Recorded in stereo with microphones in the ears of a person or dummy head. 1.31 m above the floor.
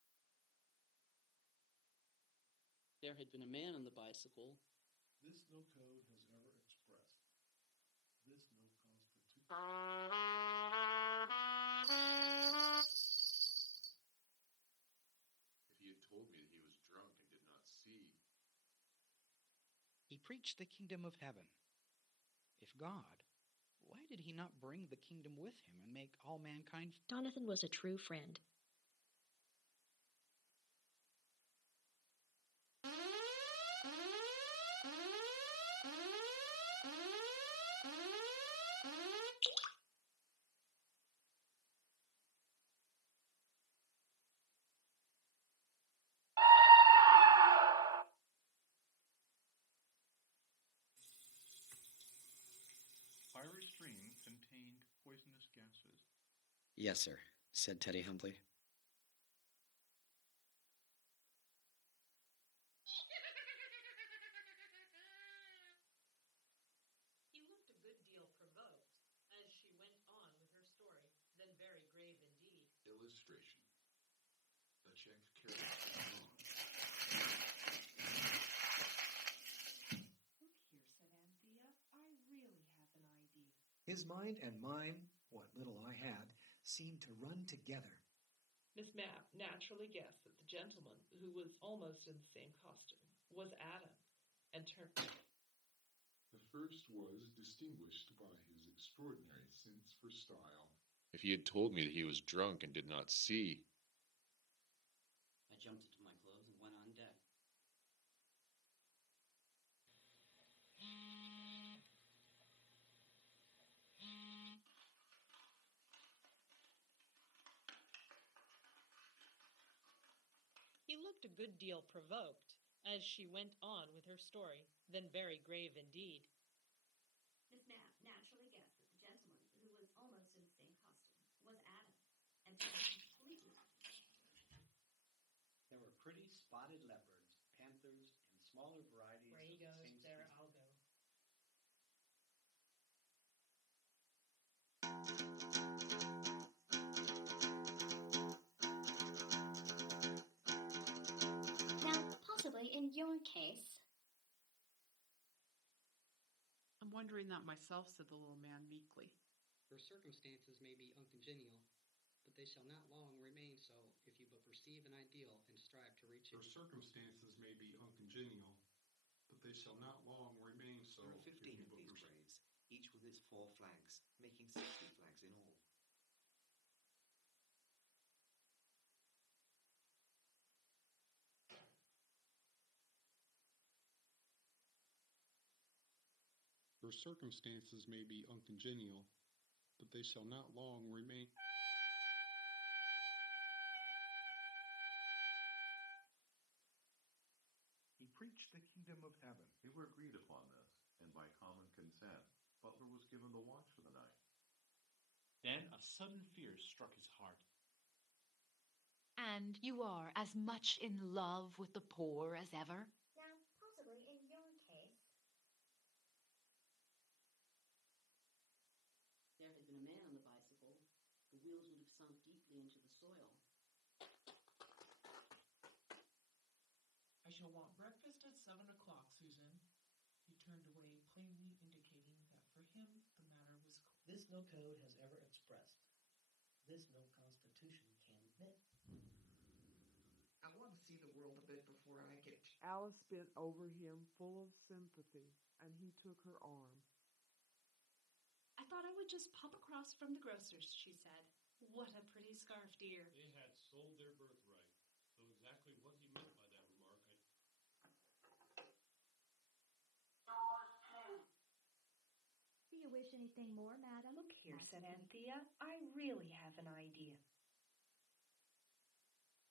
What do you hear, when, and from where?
3.0 s a woman speaking: 35° left (ahead or behind), 0.8 m
5.2 s a man speaking: 45° right (ahead or behind), 8.5 m
9.5 s a trumpet: 20° left (ahead or behind), 0.6 m
11.8 s a bell: 40° right (ahead or behind), 6.5 m
15.7 s a man speaking: 85° right, 3.5 m
20.1 s a man speaking: 5° right (ahead or behind), 0.6 m
27.1 s a woman speaking: 5° left (ahead or behind), 0.6 m
32.8 s an alarm: 80° right, 3 m
39.4 s dripping: 25° left (ahead or behind), 1.1 m
46.4 s a scream: 25° right (ahead or behind), 1.1 m
51.0 s a running tap: 65° right (ahead or behind), 3.5 m
53.3 s a man speaking: 10° left (ahead or behind), 1.8 m
56.8 s a man speaking: 60° left (ahead or behind), 0.6 m
62.9 s laughter: 55° right (ahead or behind), 2.0 m
67.3 s a woman speaking: 80° right, 5 m
72.8 s a man speaking: 65° right (ahead or behind), 5 m
75.5 s crumpling: 50° right (ahead or behind), 1.7 m
80.4 s a woman speaking: 40° right (ahead or behind), 9.5 m
83.9 s a man speaking: 20° right (ahead or behind), 1.8 m
88.8 s a woman speaking: 5° right (ahead or behind), 5 m
95.0 s a gunshot: 90° right, 5 m
96.3 s a man speaking: 35° right (ahead or behind), 4 m
101.1 s a man speaking: 40° right (ahead or behind), 0.7 m
105.5 s a man speaking: 65° right (ahead or behind), 3.5 m
109.9 s a phone buzzing: 5° left (ahead or behind), 1.7 m
114.7 s scissors: 80° right, 2.5 m
120.9 s a woman speaking: 40° right (ahead or behind), 0.9 m
127.5 s a woman speaking: 15° right (ahead or behind), 5.5 m
132.6 s a splash: 50° right (ahead or behind), 9 m
135.7 s a man speaking: 45° right (ahead or behind), 4.5 m
139.3 s a man speaking: 50° right (ahead or behind), 6.5 m
144.8 s a guitar: 20° right (ahead or behind), 0.6 m
151.8 s a woman speaking: 30° right (ahead or behind), 3.5 m
156.8 s a woman speaking: 70° right (ahead or behind), 1.2 m
159.7 s a man speaking: 10° right (ahead or behind), 4.5 m
166.3 s a man speaking: 80° right, 3.5 m
171.0 s a man speaking: 60° right (ahead or behind), 3 m
174.6 s a snare drum: 65° right (ahead or behind), 1.2 m
181.5 s a gunshot: 45° right (ahead or behind), 8 m
186.8 s a man speaking: 30° right (ahead or behind), 0.7 m
191.4 s a trumpet: 15° right (ahead or behind), 2 m
198.0 s a man speaking: 5° left (ahead or behind), 2 m
199.6 s a man speaking: 85° right, 1.9 m
205.4 s a man speaking: 45° right (ahead or behind), 2 m
209.2 s a woman speaking: 5° right (ahead or behind), 0.8 m
213.2 s a woman speaking: 20° right (ahead or behind), 6 m
219.4 s a woman speaking: 70° right (ahead or behind), 2.5 m
224.0 s footsteps: 25° left (ahead or behind), 1.6 m; by 226.1 s 20° left (ahead or behind), 3 m
227.2 s a woman speaking: 70° right (ahead or behind), 7.5 m
234.1 s a man speaking: 45° right (ahead or behind), 7 m
238.7 s an explosion: 15° right (ahead or behind), 7.5 m
240.4 s a woman speaking: 55° right (ahead or behind), 5 m
242.6 s a woman speaking: 15° right (ahead or behind), 0.6 m
248.6 s a woman speaking: 70° right (ahead or behind), 3 m
253.1 s a man speaking: 25° right (ahead or behind), 9.5 m
256.1 s a rattle: 15° right (ahead or behind), 1.6 m
260.3 s a sliding door: 30° right (ahead or behind), 6 m
262.7 s a woman speaking: 55° right (ahead or behind), 1.1 m
264.2 s a woman speaking: 10° right (ahead or behind), 3 m